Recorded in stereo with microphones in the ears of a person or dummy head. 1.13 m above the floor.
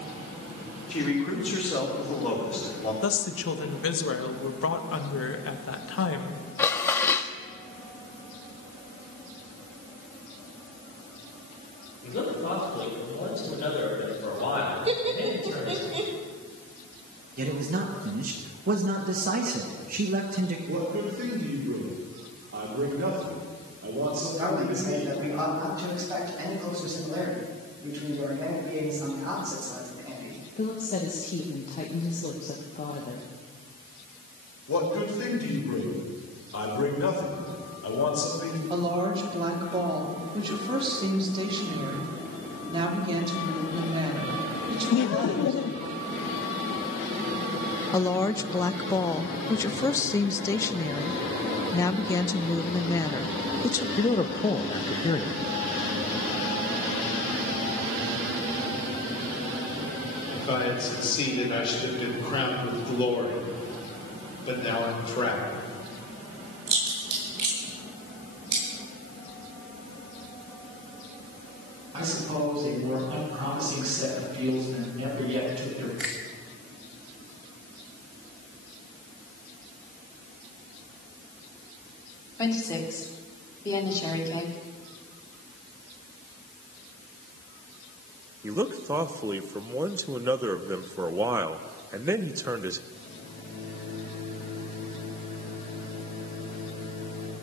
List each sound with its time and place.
0.9 s a man speaking: 30° left (ahead or behind), 4 m
3.0 s a woman speaking: 70° left (ahead or behind), 1.4 m
6.6 s dishes clattering: 15° left (ahead or behind), 0.9 m
12.0 s a man speaking: 55° left (ahead or behind), 5 m
14.9 s laughter: 35° right (ahead or behind), 2.0 m
17.4 s a man speaking: 50° right (ahead or behind), 1.3 m
20.7 s a man speaking: 55° right (ahead or behind), 3 m
24.4 s a man speaking: 20° right (ahead or behind), 8.5 m
30.6 s a woman speaking: 35° left (ahead or behind), 1.3 m
34.7 s a man speaking: 80° left, 4.5 m
38.7 s a woman speaking: 25° right (ahead or behind), 2.5 m
44.9 s laughter: 75° left (ahead or behind), 0.5 m
47.9 s a woman speaking: 20° left (ahead or behind), 0.6 m
54.0 s a man speaking: 20° left (ahead or behind), 0.6 m
60.3 s a man speaking: 30° left (ahead or behind), 4 m
66.7 s a crack: 50° right (ahead or behind), 9 m
71.9 s a man speaking: 30° right (ahead or behind), 8.5 m
76.0 s a finger snap: 5° right (ahead or behind), 1.8 m
82.4 s a woman speaking: 25° left (ahead or behind), 2.5 m
88.4 s a man speaking: 15° right (ahead or behind), 0.6 m
92.9 s a microwave: 35° left (ahead or behind), 5.5 m